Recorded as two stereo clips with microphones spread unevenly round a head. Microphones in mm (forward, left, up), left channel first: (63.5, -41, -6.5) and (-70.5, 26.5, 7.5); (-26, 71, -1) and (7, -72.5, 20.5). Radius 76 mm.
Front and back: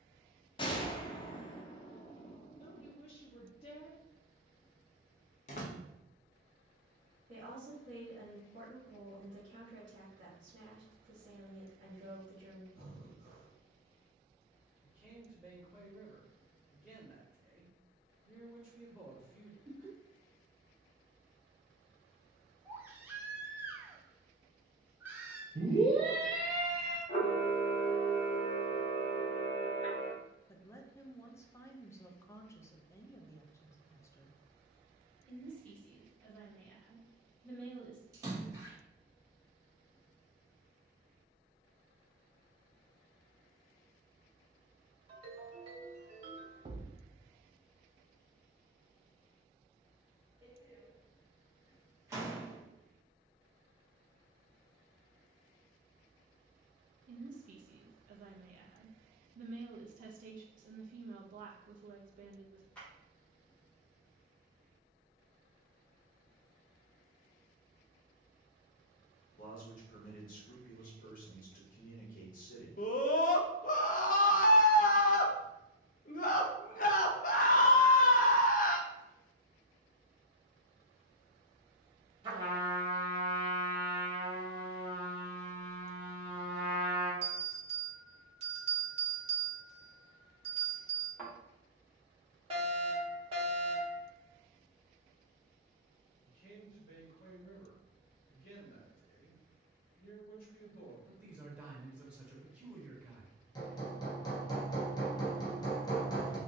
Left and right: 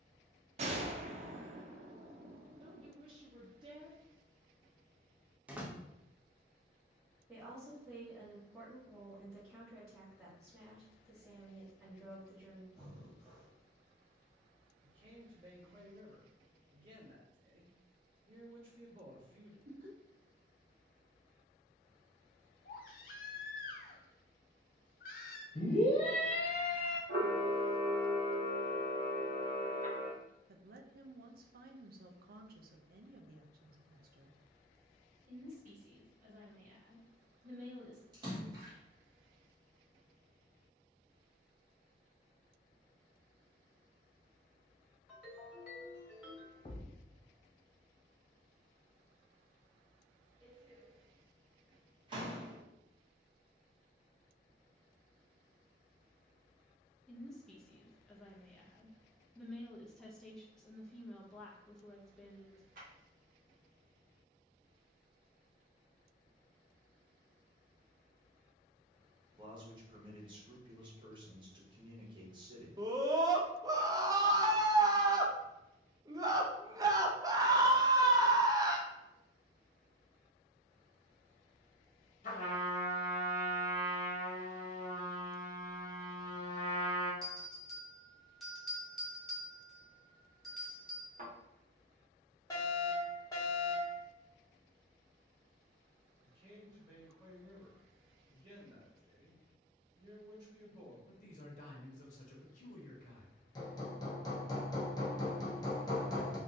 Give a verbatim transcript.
Don't you wish you were dead? They also played an important role in the counterattack that snatched the salient and drove the German forward. We came to Bay Clay River again that day, near which we had built a few. But let him once find himself conscious of any of the actions of Hester. In this species, as I may add, the male is In this species, as I may add, the male is testaceous and the female black with legs banded with laws which permitted scrupulous persons to communicate sitting. Oh! Ah! No! No! We came to Bay Clay River again that day, near which we had built. But these are diamonds of such a peculiar kind.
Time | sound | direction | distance
0.6 | a gunshot | 80° right | 0.5 m
2.6 | a woman speaking | 25° right | 0.5 m
5.5 | a door slam | 5° left | 0.7 m
7.3 | a woman speaking | 165° right | 1.8 m
12.7 | breathing | 165° right | 1.8 m
14.8 | a man speaking | 115° right | 1.6 m
19.6 | laughter | 125° right | 0.7 m
22.6 | a baby crying | 85° left | 0.5 m
25.6 | a scream | 100° left | 1.0 m
27.1 | a camera shutter | 85° right | 1.2 m
30.5 | a woman speaking | 95° right | 0.5 m
35.3 | a woman speaking | 105° right | 1.5 m
38.1 | a splash | 140° right | 1.3 m
45.1 | a ringtone | 160° right | 1.8 m
46.6 | a thud | 150° left | 0.6 m
50.4 | a door slam | 135° right | 1.4 m
57.1 | a woman speaking | 175° right | 0.6 m
62.8 | a clap | 105° right | 1.4 m
69.4 | a man speaking | 15° right | 1.1 m
72.8 | a scream | 10° right | 0.6 m
82.2 | a trumpet | 100° left | 1.4 m
87.2 | a bell | 175° right | 1.1 m
91.2 | a thud | 115° right | 1.7 m
92.5 | a fire alarm | 125° left | 1.3 m
96.2 | a man speaking | 10° right | 1.2 m
101.1 | a man speaking | 70° left | 1.2 m
103.5 | hammering | 40° left | 0.8 m